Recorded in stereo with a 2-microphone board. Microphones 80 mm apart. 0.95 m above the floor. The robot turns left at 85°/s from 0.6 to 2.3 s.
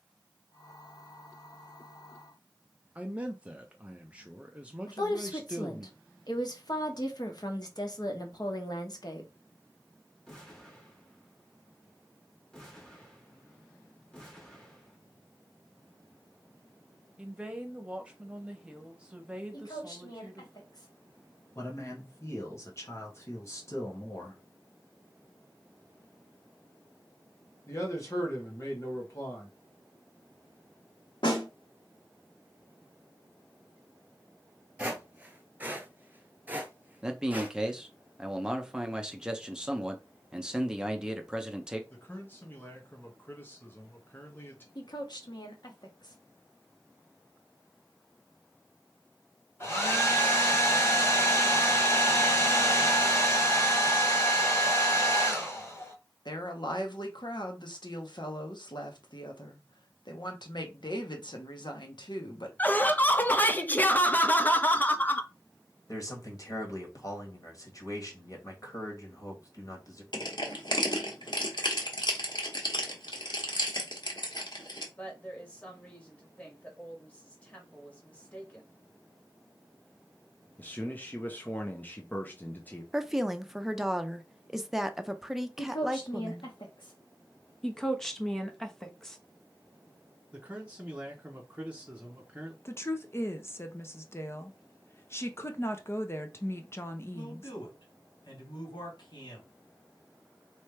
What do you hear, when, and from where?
3.0 s a man speaking: 15° right (ahead or behind), 0.5 m
4.9 s a woman speaking: 55° left (ahead or behind), 1.1 m
10.3 s an explosion: 15° left (ahead or behind), 1.9 m
17.2 s a woman speaking: 15° right (ahead or behind), 1.1 m
19.5 s a woman speaking: 55° left (ahead or behind), 2 m
21.6 s a man speaking: 35° left (ahead or behind), 1.5 m
27.7 s a man speaking: 40° left (ahead or behind), 1.6 m
31.2 s a snare drum: 80° left, 1.4 m
34.8 s footsteps: 15° right (ahead or behind), 1.2 m; by 37.6 s 20° right (ahead or behind), 1.4 m
37.0 s a man speaking: 10° right (ahead or behind), 0.7 m
41.9 s a man speaking: 25° left (ahead or behind), 1.3 m
44.8 s a woman speaking: 65° left (ahead or behind), 1.2 m
49.6 s a hair dryer: 30° left (ahead or behind), 1.6 m
56.2 s a woman speaking: 65° left (ahead or behind), 1.1 m
62.6 s laughter: 25° left (ahead or behind), 0.7 m
65.9 s a man speaking: 45° left (ahead or behind), 1.4 m
70.1 s crushing: 70° left (ahead or behind), 1.2 m
75.0 s a woman speaking: 20° left (ahead or behind), 2 m
80.6 s a man speaking: 20° left (ahead or behind), 0.7 m
82.9 s a woman speaking: 5° right (ahead or behind), 0.6 m
85.6 s a woman speaking: 70° left (ahead or behind), 1.1 m
87.6 s a woman speaking: 5° left (ahead or behind), 0.9 m
90.3 s a man speaking: 20° right (ahead or behind), 0.8 m
92.7 s a woman speaking: 30° left (ahead or behind), 0.7 m
97.1 s a man speaking: 70° left (ahead or behind), 2.5 m